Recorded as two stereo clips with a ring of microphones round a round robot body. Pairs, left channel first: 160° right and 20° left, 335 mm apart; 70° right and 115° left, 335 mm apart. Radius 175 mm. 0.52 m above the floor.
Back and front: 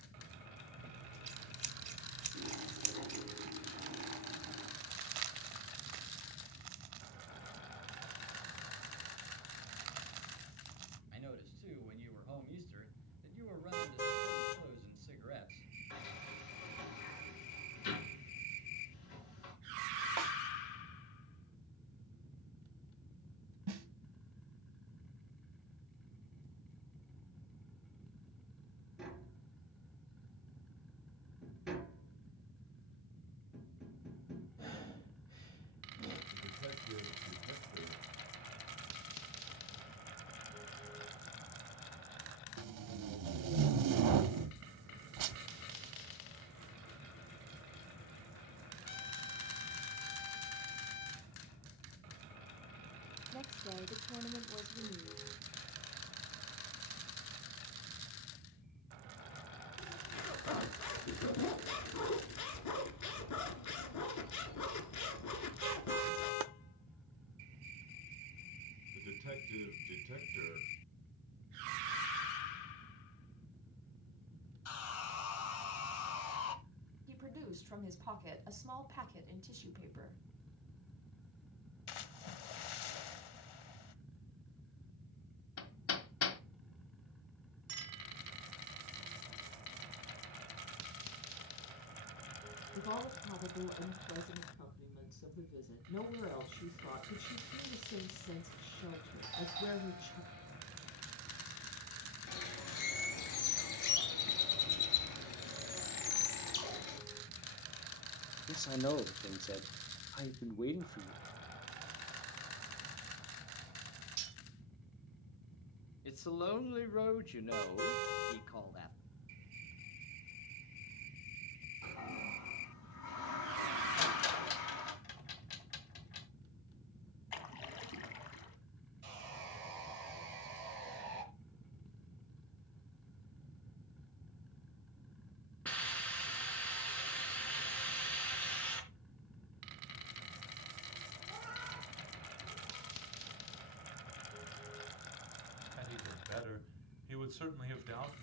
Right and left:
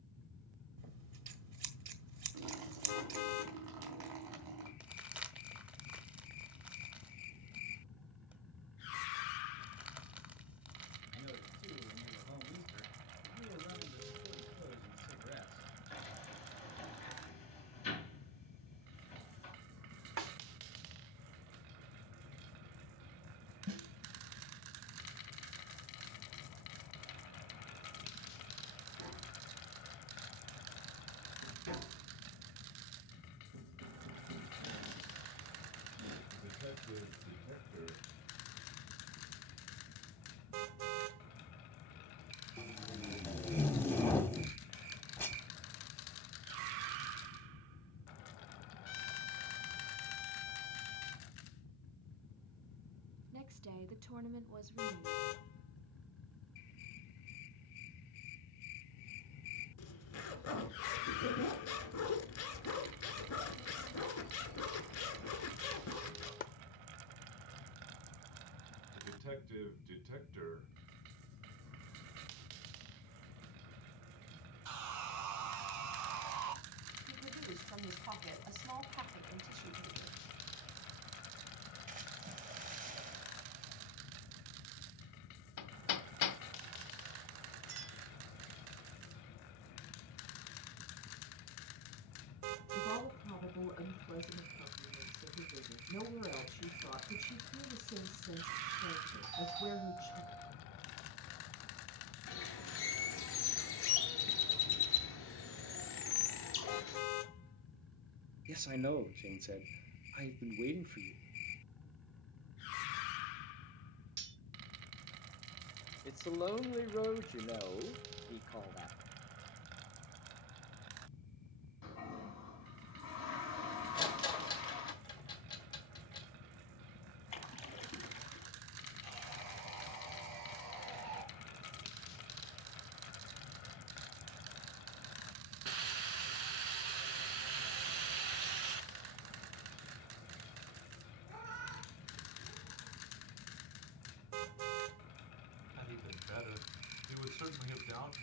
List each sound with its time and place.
0.8 s scissors: 90° left, 1.7 m
2.3 s a splash: 90° left, 4 m
4.8 s crumpling: 25° left, 0.9 m
11.1 s a man speaking: 55° left, 3 m
15.9 s a sliding door: 140° right, 7 m
20.2 s a snare drum: 60° left, 1.4 m
23.7 s a snare drum: 60° left, 2.5 m
29.0 s tapping: 110° left, 3 m
34.6 s breathing: 120° left, 5 m
36.3 s a man speaking: 55° left, 3 m
42.6 s tape being pulled: 15° left, 0.9 m
48.9 s a trumpet: 120° right, 2 m
53.3 s a woman speaking: 115° left, 1.4 m
59.8 s a zipper: 115° right, 2 m
66.4 s chopping: straight ahead, 0.5 m
68.9 s a man speaking: 90° left, 5.5 m
74.7 s sawing: 150° left, 1.2 m
77.1 s a woman speaking: 105° left, 4.5 m
81.9 s a splash: straight behind, 0.9 m
85.6 s hammering: 105° right, 1.4 m
87.7 s a clink: 80° left, 4.5 m
92.8 s a woman speaking: 150° right, 5.5 m
99.2 s a doorbell: 70° left, 6 m
102.3 s a bird: 120° right, 1.9 m
108.5 s a man speaking: 140° left, 1.2 m
114.2 s cutlery clinking: 55° left, 0.9 m
116.0 s a man speaking: 145° right, 1.1 m
121.8 s a toilet flushing: 120° right, 5 m
123.9 s a rattle: 145° right, 1.9 m
127.3 s a splash: 140° right, 1.7 m
129.0 s sawing: 80° left, 4.5 m
135.7 s a hiss: 115° left, 3 m
141.3 s a cat meowing: 110° left, 2.5 m
145.8 s a man speaking: 75° left, 3 m